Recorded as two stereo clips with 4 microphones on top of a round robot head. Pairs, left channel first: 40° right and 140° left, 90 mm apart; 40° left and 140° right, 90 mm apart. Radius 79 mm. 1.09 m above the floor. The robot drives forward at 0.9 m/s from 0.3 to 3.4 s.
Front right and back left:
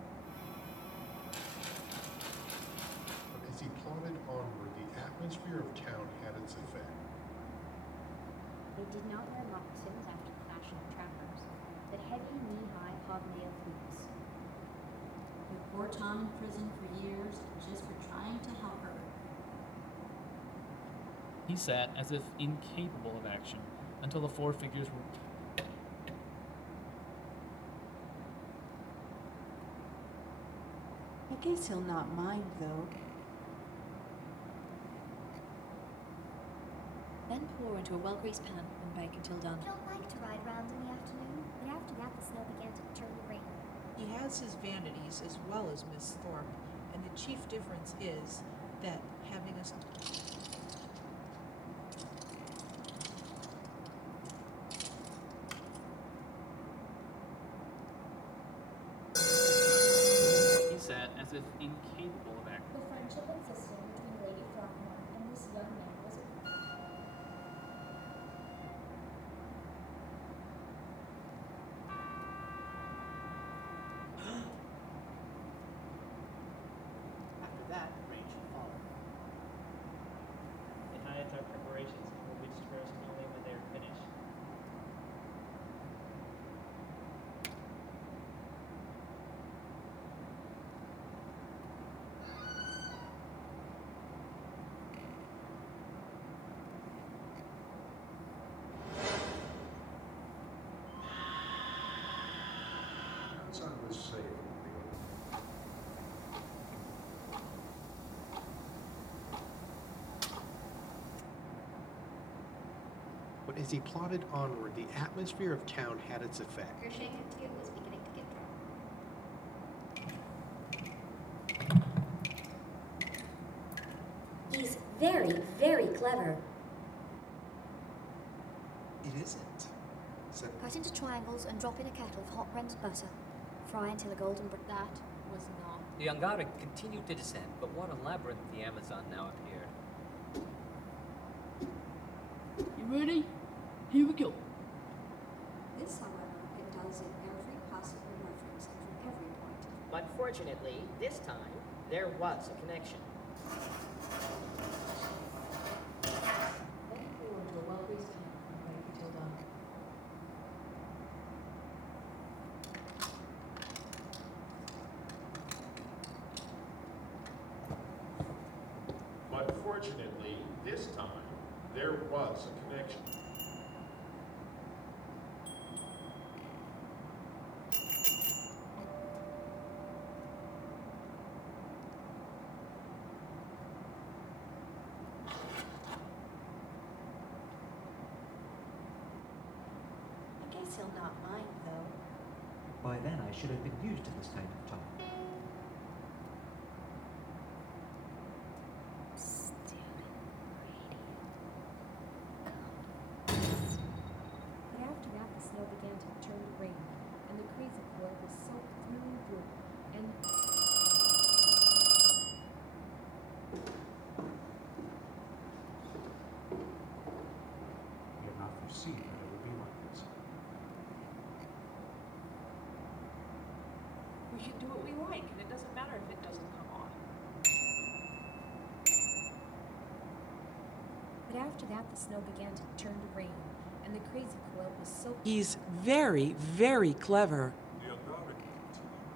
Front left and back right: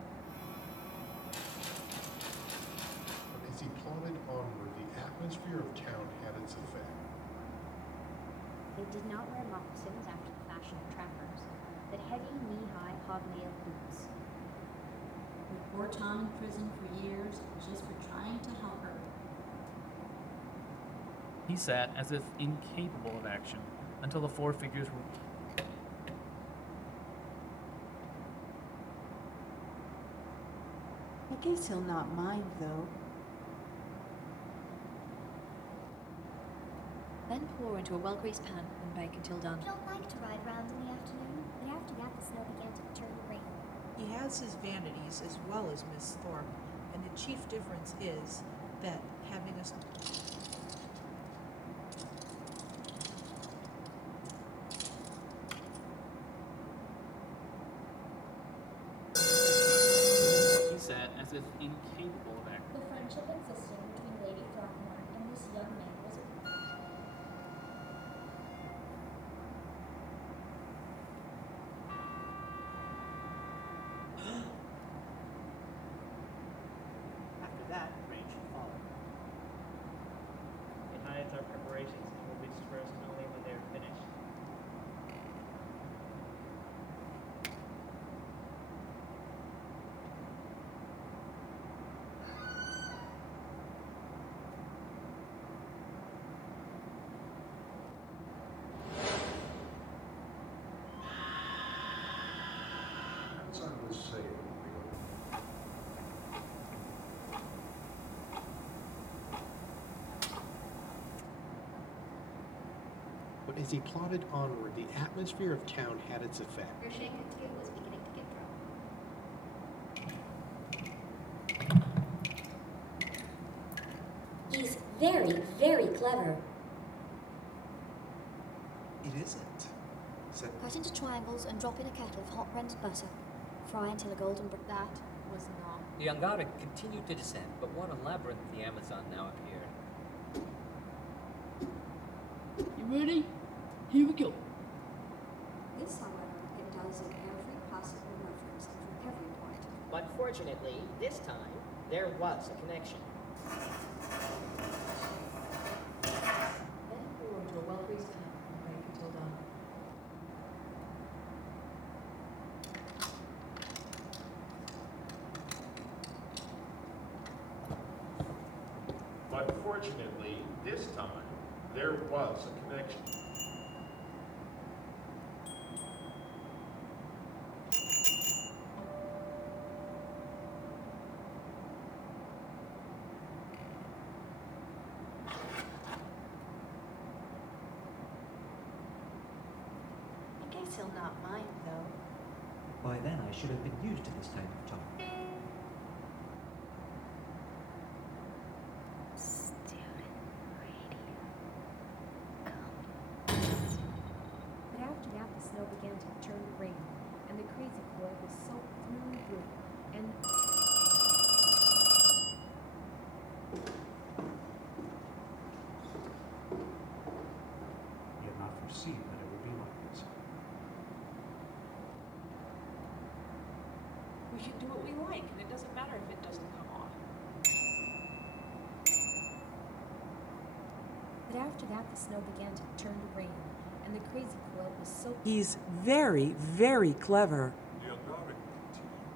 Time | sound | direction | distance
1.3 | a rattle | 55° left | 7.5 m
3.3 | a man speaking | 50° left | 5.5 m
8.8 | a woman speaking | 150° left | 0.9 m
15.5 | a woman speaking | 175° left | 8 m
21.5 | a man speaking | 25° right | 0.6 m
25.1 | a drawer | 155° left | 1.1 m
31.3 | a woman speaking | 90° left | 2.0 m
37.3 | a woman speaking | 145° left | 1.1 m
39.6 | a woman speaking | 20° left | 2.5 m
41.6 | a woman speaking | 70° left | 1.4 m
44.0 | a woman speaking | 160° left | 1.6 m
49.8 | a pop | 170° left | 3.5 m
55.5 | a clap | 50° left | 3 m
59.1 | an alarm | 5° left | 5.5 m
60.7 | a man speaking | 60° left | 2.5 m
62.7 | a woman speaking | 175° right | 7.5 m
66.4 | a flute | 5° left | 3 m
71.9 | a trumpet | 35° left | 4 m
74.2 | a gasp | 175° right | 3.5 m
77.4 | a man speaking | 100° left | 3.5 m
80.9 | a man speaking | 150° left | 2.5 m
87.4 | a finger snap | 145° left | 1.1 m
92.2 | a squeak | 95° left | 6 m
98.7 | a whoosh | 70° left | 2 m
100.9 | a scream | 140° left | 9.5 m
103.4 | a man speaking | 150° left | 8 m
104.9 | ticking | 105° left | 2 m
110.2 | a snare drum | 165° left | 2.5 m
113.5 | a man speaking | 40° left | 0.8 m
116.8 | a woman speaking | 40° left | 8.5 m
120.0 | dripping | 10° left | 4.5 m
124.5 | a woman speaking | 175° right | 3.5 m
129.0 | a man speaking | 150° left | 2 m
130.6 | a woman speaking | 75° left | 1.3 m
134.7 | a woman speaking | 165° left | 1.5 m
136.0 | a man speaking | 45° left | 1.5 m
140.3 | a whoosh | 5° left | 3.5 m
142.8 | a child speaking | 140° right | 0.7 m
145.8 | a woman speaking | 80° left | 9.5 m
149.9 | a man speaking | 45° left | 3.5 m
153.4 | writing | 105° left | 7 m
156.9 | a woman speaking | 140° left | 5 m
162.6 | crushing | 75° left | 4 m
167.6 | footsteps | 15° left | 2 m
169.3 | a man speaking | 150° left | 4 m
173.1 | a bicycle bell | 65° left | 3 m
178.8 | a guitar | 30° left | 6.5 m
185.2 | a zipper | 110° left | 2.5 m
190.4 | a woman speaking | 120° left | 4.5 m
192.8 | a man speaking | 35° left | 2 m
195.0 | a piano | 125° left | 5.5 m
199.2 | whispering | 120° left | 0.9 m
203.3 | a door slam | 5° left | 1.5 m
204.7 | a woman speaking | 120° left | 0.9 m
210.2 | a phone ringing | 110° left | 1.7 m
213.5 | footsteps | 140° left | 3 m
218.2 | a man speaking | 15° left | 4.5 m
224.3 | a woman speaking | 30° left | 2.5 m
227.4 | a bicycle bell | 165° left | 4.5 m
231.3 | a woman speaking | 175° left | 1.7 m
235.2 | a woman speaking | 50° left | 0.5 m
237.8 | a man speaking | 10° left | 2.5 m